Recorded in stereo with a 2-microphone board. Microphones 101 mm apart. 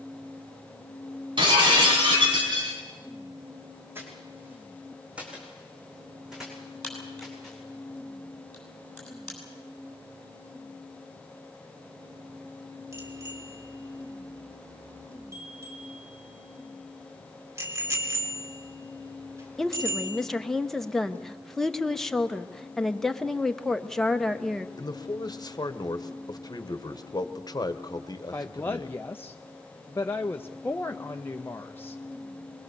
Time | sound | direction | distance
1.4 | breaking glass | 50° right (ahead or behind) | 5 m
4.0 | footsteps | 20° right (ahead or behind) | 4.5 m
6.8 | a crack | 10° left (ahead or behind) | 7.5 m
12.9 | a bicycle bell | 30° right (ahead or behind) | 3 m
19.6 | a woman speaking | 5° left (ahead or behind) | 1.0 m
24.8 | a man speaking | 40° left (ahead or behind) | 1.2 m
28.3 | a woman speaking | 20° left (ahead or behind) | 0.6 m